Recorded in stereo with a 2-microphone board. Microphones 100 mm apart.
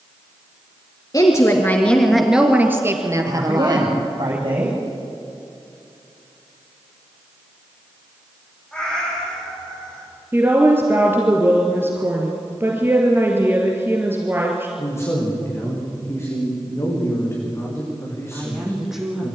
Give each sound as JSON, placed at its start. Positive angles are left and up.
{"t": 1.1, "sound": "a woman speaking", "side_deg": 35, "distance_m": 2.0}
{"t": 3.3, "sound": "a man speaking", "side_deg": -55, "distance_m": 6.0}
{"t": 8.7, "sound": "a cat meowing", "side_deg": 10, "distance_m": 9.5}
{"t": 10.3, "sound": "a woman speaking", "side_deg": -20, "distance_m": 2.5}
{"t": 14.8, "sound": "a man speaking", "side_deg": 25, "distance_m": 9.0}
{"t": 18.3, "sound": "a woman speaking", "side_deg": -5, "distance_m": 4.5}